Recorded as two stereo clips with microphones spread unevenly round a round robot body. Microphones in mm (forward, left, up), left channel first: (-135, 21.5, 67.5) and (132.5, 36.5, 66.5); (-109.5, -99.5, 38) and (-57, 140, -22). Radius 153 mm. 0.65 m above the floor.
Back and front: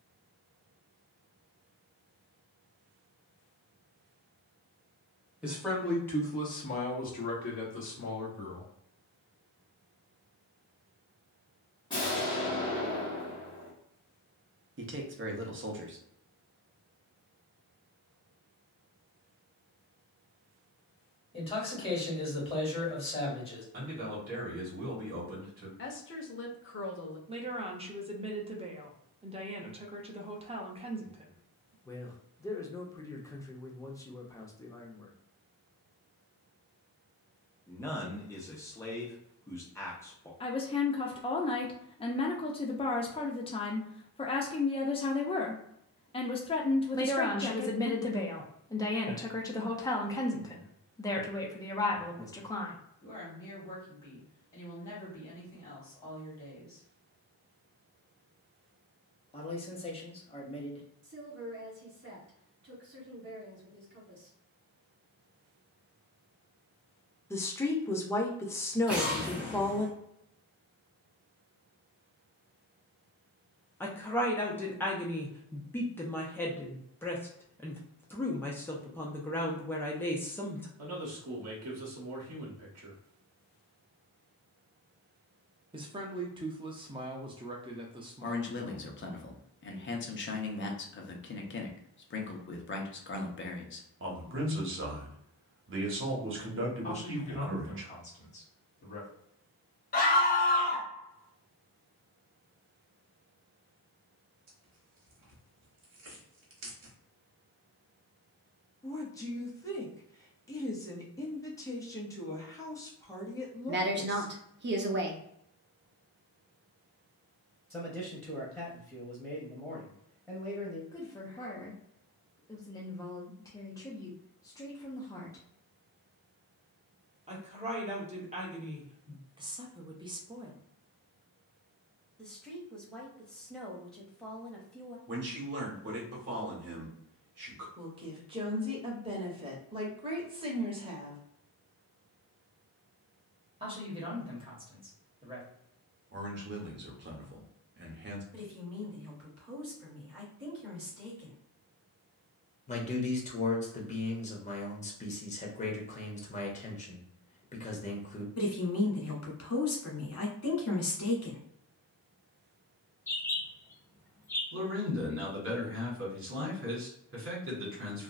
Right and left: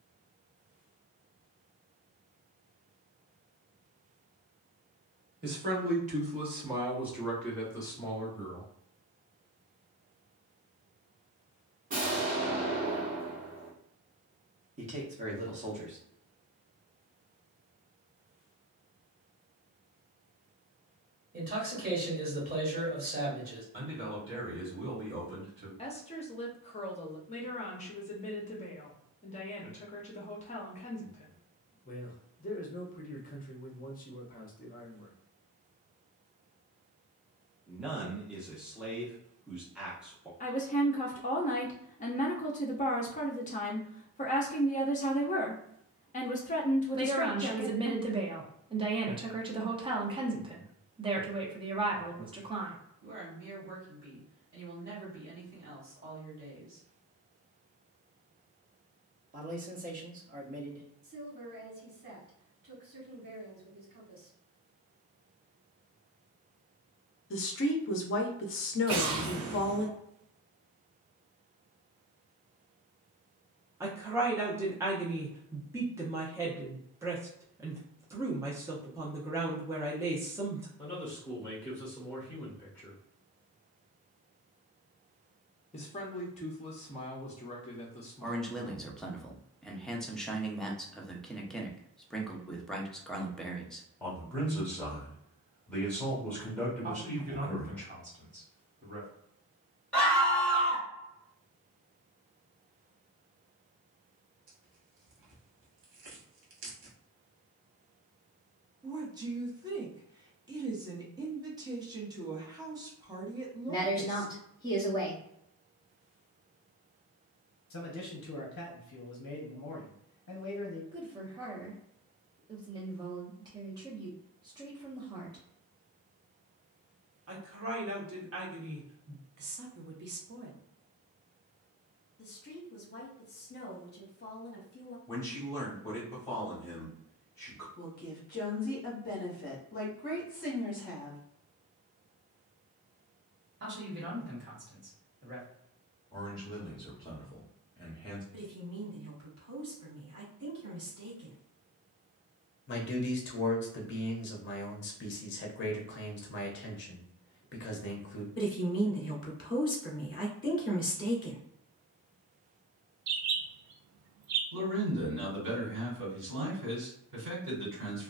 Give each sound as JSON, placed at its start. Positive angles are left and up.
{"t": 5.4, "sound": "a man speaking", "azimuth_deg": 85, "distance_m": 1.5}
{"t": 11.9, "sound": "an explosion", "azimuth_deg": 110, "distance_m": 1.8}
{"t": 14.8, "sound": "a man speaking", "azimuth_deg": 35, "distance_m": 0.8}
{"t": 21.3, "sound": "a man speaking", "azimuth_deg": 115, "distance_m": 1.7}
{"t": 23.7, "sound": "a man speaking", "azimuth_deg": 45, "distance_m": 1.8}
{"t": 25.8, "sound": "a woman speaking", "azimuth_deg": -175, "distance_m": 0.9}
{"t": 27.3, "sound": "a woman speaking", "azimuth_deg": -40, "distance_m": 0.7}
{"t": 31.9, "sound": "a man speaking", "azimuth_deg": -120, "distance_m": 0.7}
{"t": 37.7, "sound": "a man speaking", "azimuth_deg": 120, "distance_m": 0.9}
{"t": 40.4, "sound": "a woman speaking", "azimuth_deg": -145, "distance_m": 0.5}
{"t": 46.9, "sound": "a woman speaking", "azimuth_deg": 110, "distance_m": 0.8}
{"t": 53.0, "sound": "a woman speaking", "azimuth_deg": 115, "distance_m": 1.9}
{"t": 59.3, "sound": "a man speaking", "azimuth_deg": 115, "distance_m": 1.1}
{"t": 61.0, "sound": "a woman speaking", "azimuth_deg": 40, "distance_m": 1.8}
{"t": 67.3, "sound": "a woman speaking", "azimuth_deg": -105, "distance_m": 0.5}
{"t": 68.9, "sound": "an explosion", "azimuth_deg": 90, "distance_m": 0.9}
{"t": 73.8, "sound": "a woman speaking", "azimuth_deg": 105, "distance_m": 0.7}
{"t": 80.8, "sound": "a man speaking", "azimuth_deg": -10, "distance_m": 0.9}
{"t": 85.7, "sound": "a man speaking", "azimuth_deg": -40, "distance_m": 0.5}
{"t": 88.2, "sound": "a man speaking", "azimuth_deg": 155, "distance_m": 0.8}
{"t": 94.0, "sound": "a man speaking", "azimuth_deg": -5, "distance_m": 1.1}
{"t": 96.8, "sound": "a man speaking", "azimuth_deg": 120, "distance_m": 1.8}
{"t": 99.9, "sound": "a scream", "azimuth_deg": 155, "distance_m": 0.9}
{"t": 104.5, "sound": "tearing paper", "azimuth_deg": 45, "distance_m": 1.0}
{"t": 108.8, "sound": "a woman speaking", "azimuth_deg": 115, "distance_m": 1.1}
{"t": 113.7, "sound": "a woman speaking", "azimuth_deg": -20, "distance_m": 0.7}
{"t": 117.7, "sound": "a man speaking", "azimuth_deg": -90, "distance_m": 0.8}
{"t": 120.9, "sound": "a woman speaking", "azimuth_deg": 110, "distance_m": 0.8}
{"t": 127.3, "sound": "a woman speaking", "azimuth_deg": 65, "distance_m": 1.3}
{"t": 129.4, "sound": "a woman speaking", "azimuth_deg": 75, "distance_m": 0.8}
{"t": 132.2, "sound": "a woman speaking", "azimuth_deg": -90, "distance_m": 1.0}
{"t": 135.1, "sound": "a man speaking", "azimuth_deg": -15, "distance_m": 1.2}
{"t": 137.8, "sound": "a woman speaking", "azimuth_deg": -50, "distance_m": 0.9}
{"t": 143.6, "sound": "a man speaking", "azimuth_deg": 70, "distance_m": 1.5}
{"t": 146.1, "sound": "a man speaking", "azimuth_deg": -20, "distance_m": 0.9}
{"t": 148.3, "sound": "a woman speaking", "azimuth_deg": 40, "distance_m": 1.6}
{"t": 152.7, "sound": "a man speaking", "azimuth_deg": -130, "distance_m": 0.7}
{"t": 158.4, "sound": "a woman speaking", "azimuth_deg": -160, "distance_m": 1.3}
{"t": 163.1, "sound": "a bird", "azimuth_deg": 100, "distance_m": 0.5}
{"t": 164.5, "sound": "a man speaking", "azimuth_deg": 45, "distance_m": 1.7}